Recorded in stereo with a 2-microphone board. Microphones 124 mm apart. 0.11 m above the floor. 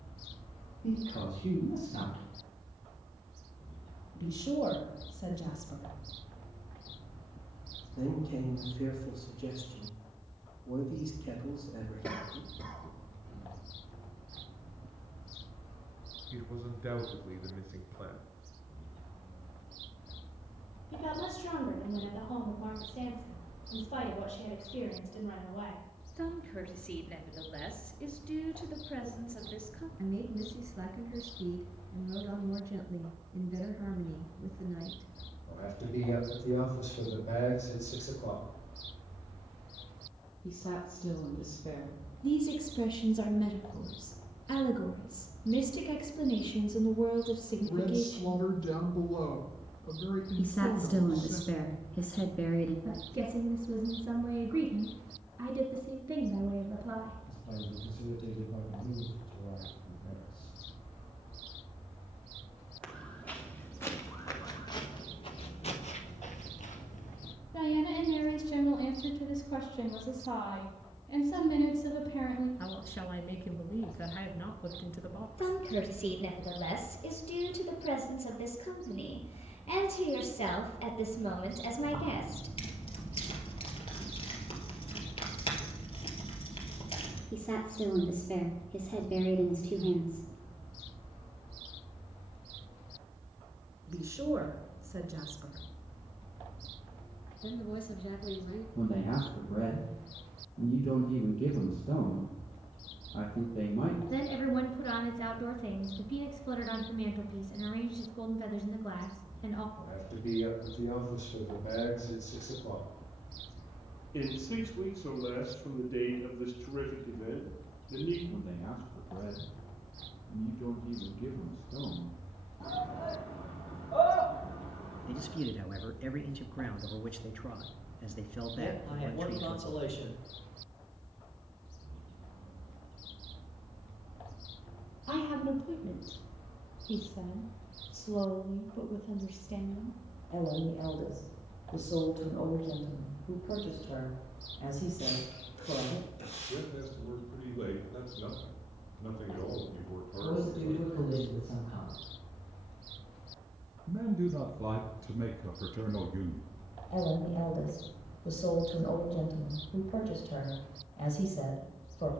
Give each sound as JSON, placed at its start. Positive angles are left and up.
{"t": 0.8, "sound": "a man speaking", "side_deg": 75, "distance_m": 6.0}
{"t": 4.2, "sound": "a woman speaking", "side_deg": 30, "distance_m": 3.0}
{"t": 8.0, "sound": "a man speaking", "side_deg": 35, "distance_m": 4.5}
{"t": 12.0, "sound": "a cough", "side_deg": 10, "distance_m": 2.5}
{"t": 16.3, "sound": "a man speaking", "side_deg": -20, "distance_m": 1.6}
{"t": 20.9, "sound": "a woman speaking", "side_deg": 65, "distance_m": 4.5}
{"t": 26.2, "sound": "a woman speaking", "side_deg": 10, "distance_m": 1.8}
{"t": 30.0, "sound": "a woman speaking", "side_deg": -25, "distance_m": 1.8}
{"t": 35.5, "sound": "a man speaking", "side_deg": 70, "distance_m": 5.5}
{"t": 40.4, "sound": "a woman speaking", "side_deg": 50, "distance_m": 5.0}
{"t": 42.2, "sound": "a woman speaking", "side_deg": 35, "distance_m": 2.5}
{"t": 47.6, "sound": "a woman speaking", "side_deg": 35, "distance_m": 1.6}
{"t": 50.4, "sound": "a woman speaking", "side_deg": 10, "distance_m": 1.2}
{"t": 52.9, "sound": "a woman speaking", "side_deg": -20, "distance_m": 1.9}
{"t": 57.3, "sound": "a man speaking", "side_deg": 45, "distance_m": 3.5}
{"t": 62.8, "sound": "footsteps", "side_deg": 5, "distance_m": 2.5}
{"t": 67.5, "sound": "a woman speaking", "side_deg": 30, "distance_m": 3.0}
{"t": 72.6, "sound": "a woman speaking", "side_deg": 20, "distance_m": 1.3}
{"t": 75.4, "sound": "a woman speaking", "side_deg": 55, "distance_m": 2.5}
{"t": 81.8, "sound": "keys jangling", "side_deg": 45, "distance_m": 2.0}
{"t": 87.3, "sound": "a woman speaking", "side_deg": 15, "distance_m": 2.5}
{"t": 93.9, "sound": "a woman speaking", "side_deg": -25, "distance_m": 1.3}
{"t": 97.4, "sound": "a woman speaking", "side_deg": 45, "distance_m": 1.7}
{"t": 98.8, "sound": "a man speaking", "side_deg": 55, "distance_m": 3.0}
{"t": 104.1, "sound": "a woman speaking", "side_deg": 35, "distance_m": 1.9}
{"t": 109.8, "sound": "a man speaking", "side_deg": 70, "distance_m": 6.0}
{"t": 114.1, "sound": "a man speaking", "side_deg": 25, "distance_m": 3.5}
{"t": 118.3, "sound": "a man speaking", "side_deg": 55, "distance_m": 2.5}
{"t": 122.6, "sound": "a shout", "side_deg": 50, "distance_m": 4.0}
{"t": 125.1, "sound": "a man speaking", "side_deg": 10, "distance_m": 1.1}
{"t": 128.6, "sound": "a man speaking", "side_deg": 55, "distance_m": 4.0}
{"t": 135.1, "sound": "a woman speaking", "side_deg": 50, "distance_m": 2.5}
{"t": 140.3, "sound": "a woman speaking", "side_deg": 65, "distance_m": 4.0}
{"t": 145.0, "sound": "a splash", "side_deg": 60, "distance_m": 5.0}
{"t": 146.5, "sound": "a man speaking", "side_deg": 55, "distance_m": 4.5}
{"t": 150.2, "sound": "a man speaking", "side_deg": 50, "distance_m": 4.0}
{"t": 153.9, "sound": "a man speaking", "side_deg": -25, "distance_m": 1.7}
{"t": 156.9, "sound": "a woman speaking", "side_deg": 55, "distance_m": 4.0}